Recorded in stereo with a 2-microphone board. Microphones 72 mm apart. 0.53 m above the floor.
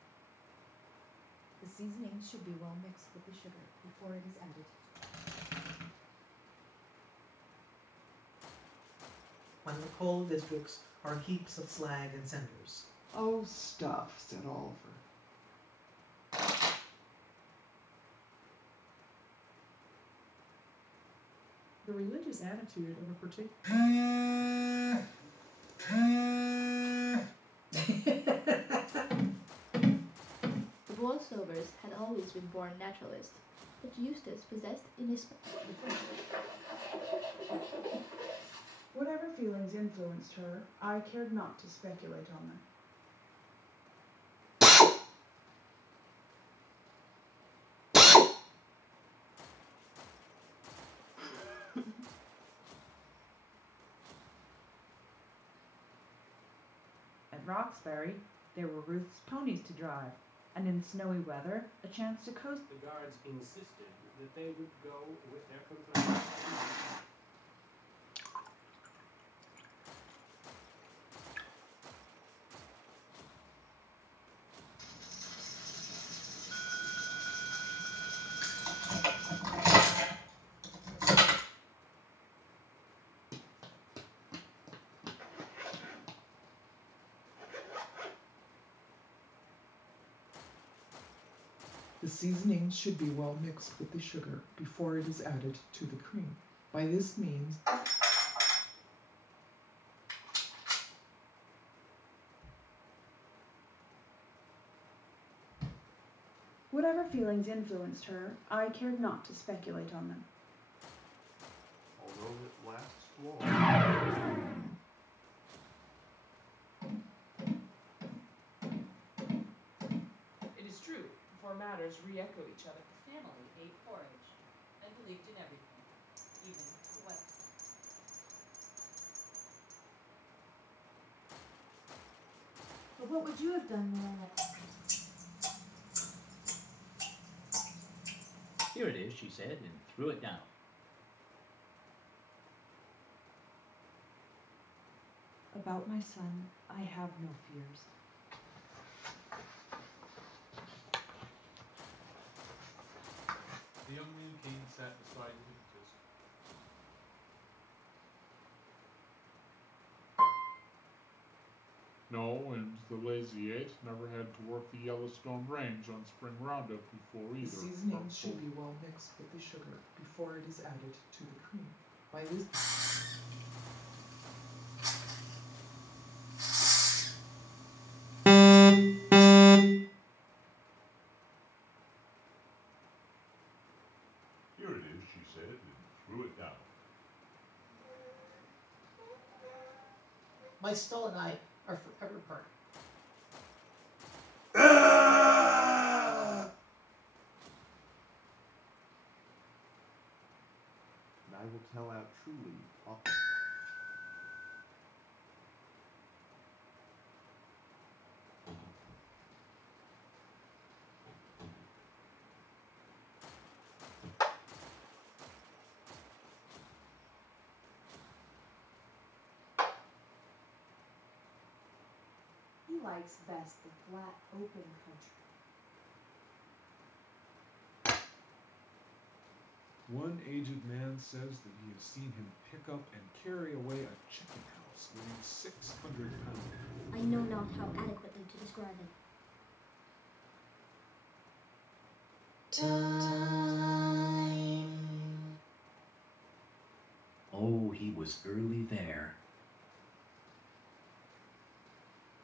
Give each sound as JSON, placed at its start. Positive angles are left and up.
{"t": 1.6, "sound": "a woman speaking", "side_deg": 40, "distance_m": 1.0}
{"t": 5.0, "sound": "a squeak", "side_deg": -45, "distance_m": 1.2}
{"t": 9.7, "sound": "a man speaking", "side_deg": -15, "distance_m": 1.7}
{"t": 13.1, "sound": "a woman speaking", "side_deg": 25, "distance_m": 1.0}
{"t": 16.3, "sound": "a pop", "side_deg": -75, "distance_m": 3.0}
{"t": 21.8, "sound": "a woman speaking", "side_deg": -10, "distance_m": 1.0}
{"t": 23.6, "sound": "a phone buzzing", "side_deg": 45, "distance_m": 1.0}
{"t": 27.7, "sound": "a giggle", "side_deg": -70, "distance_m": 2.5}
{"t": 29.1, "sound": "a rattle", "side_deg": -10, "distance_m": 1.4}
{"t": 30.9, "sound": "a woman speaking", "side_deg": 25, "distance_m": 0.8}
{"t": 35.4, "sound": "dishes clattering", "side_deg": -70, "distance_m": 1.9}
{"t": 38.9, "sound": "a woman speaking", "side_deg": -55, "distance_m": 2.0}
{"t": 44.6, "sound": "a drill", "side_deg": -5, "distance_m": 0.7}
{"t": 51.2, "sound": "laughter", "side_deg": -5, "distance_m": 0.7}
{"t": 57.3, "sound": "a woman speaking", "side_deg": -20, "distance_m": 0.8}
{"t": 62.7, "sound": "a man speaking", "side_deg": -50, "distance_m": 1.8}
{"t": 65.9, "sound": "a splash", "side_deg": -65, "distance_m": 0.7}
{"t": 68.2, "sound": "a splash", "side_deg": 15, "distance_m": 0.5}
{"t": 74.8, "sound": "a dropped coin", "side_deg": 60, "distance_m": 0.9}
{"t": 78.4, "sound": "keys jangling", "side_deg": -55, "distance_m": 2.0}
{"t": 83.3, "sound": "running footsteps", "side_deg": -60, "distance_m": 1.7}
{"t": 85.2, "sound": "a zipper", "side_deg": -35, "distance_m": 0.9}
{"t": 92.0, "sound": "a woman speaking", "side_deg": 20, "distance_m": 1.0}
{"t": 97.7, "sound": "a doorbell", "side_deg": -55, "distance_m": 3.0}
{"t": 100.1, "sound": "a rattle", "side_deg": -55, "distance_m": 3.0}
{"t": 102.4, "sound": "a thud", "side_deg": -70, "distance_m": 3.0}
{"t": 106.7, "sound": "a woman speaking", "side_deg": 25, "distance_m": 1.0}
{"t": 112.0, "sound": "a man speaking", "side_deg": -25, "distance_m": 1.1}
{"t": 113.4, "sound": "a whoosh", "side_deg": 5, "distance_m": 0.6}
{"t": 116.8, "sound": "a rattle", "side_deg": -60, "distance_m": 3.5}
{"t": 120.6, "sound": "a woman speaking", "side_deg": 45, "distance_m": 1.1}
{"t": 122.9, "sound": "a man speaking", "side_deg": -70, "distance_m": 2.5}
{"t": 126.2, "sound": "a bell", "side_deg": -65, "distance_m": 2.0}
{"t": 133.0, "sound": "a woman speaking", "side_deg": -60, "distance_m": 2.5}
{"t": 134.4, "sound": "dripping", "side_deg": -55, "distance_m": 2.5}
{"t": 138.8, "sound": "a man speaking", "side_deg": 5, "distance_m": 0.8}
{"t": 145.5, "sound": "a woman speaking", "side_deg": 20, "distance_m": 0.7}
{"t": 148.3, "sound": "footsteps", "side_deg": 30, "distance_m": 1.7}
{"t": 153.9, "sound": "a man speaking", "side_deg": -50, "distance_m": 2.0}
{"t": 160.2, "sound": "a piano", "side_deg": -55, "distance_m": 3.0}
{"t": 162.1, "sound": "a man speaking", "side_deg": 10, "distance_m": 0.8}
{"t": 167.4, "sound": "a woman speaking", "side_deg": -35, "distance_m": 1.8}
{"t": 172.5, "sound": "a hiss", "side_deg": -60, "distance_m": 2.0}
{"t": 178.3, "sound": "an alarm", "side_deg": -25, "distance_m": 0.5}
{"t": 184.6, "sound": "a man speaking", "side_deg": -60, "distance_m": 3.0}
{"t": 187.6, "sound": "a squeak", "side_deg": -70, "distance_m": 2.0}
{"t": 190.6, "sound": "a man speaking", "side_deg": -60, "distance_m": 2.5}
{"t": 194.5, "sound": "a shout", "side_deg": -45, "distance_m": 1.2}
{"t": 201.3, "sound": "a man speaking", "side_deg": -30, "distance_m": 0.8}
{"t": 203.1, "sound": "a chime", "side_deg": -15, "distance_m": 1.3}
{"t": 208.5, "sound": "a cupboard door", "side_deg": -50, "distance_m": 1.9}
{"t": 214.2, "sound": "a clap", "side_deg": 55, "distance_m": 0.9}
{"t": 219.6, "sound": "a clap", "side_deg": -40, "distance_m": 1.8}
{"t": 222.7, "sound": "a woman speaking", "side_deg": -75, "distance_m": 3.0}
{"t": 227.8, "sound": "tapping", "side_deg": 25, "distance_m": 1.3}
{"t": 229.9, "sound": "a man speaking", "side_deg": 25, "distance_m": 0.8}
{"t": 235.6, "sound": "a sliding door", "side_deg": -30, "distance_m": 0.7}
{"t": 236.9, "sound": "a woman speaking", "side_deg": 20, "distance_m": 0.8}
{"t": 242.5, "sound": "singing", "side_deg": -75, "distance_m": 0.7}
{"t": 247.3, "sound": "a man speaking", "side_deg": 25, "distance_m": 0.9}